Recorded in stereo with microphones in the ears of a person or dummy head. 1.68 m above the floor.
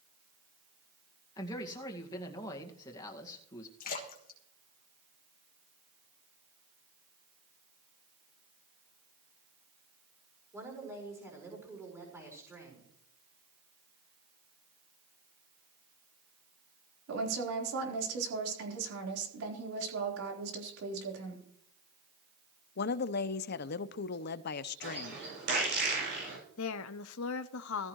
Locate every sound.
1.4 s a man speaking: 15° left (ahead or behind), 1.9 m
3.8 s a splash: 55° left (ahead or behind), 1.8 m
10.5 s a woman speaking: 10° right (ahead or behind), 5 m
17.1 s a woman speaking: 80° right, 4 m
22.8 s a woman speaking: 60° left (ahead or behind), 0.6 m
24.8 s a bird: 55° right (ahead or behind), 7.5 m
26.6 s a woman speaking: 80° left, 0.6 m